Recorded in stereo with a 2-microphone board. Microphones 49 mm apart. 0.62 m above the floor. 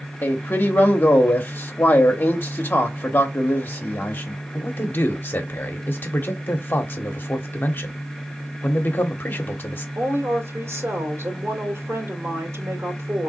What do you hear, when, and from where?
0.2 s a man speaking: 45° left (ahead or behind), 1.2 m
4.5 s a man speaking: 45° left (ahead or behind), 1.3 m
9.9 s a woman speaking: 70° right (ahead or behind), 1.9 m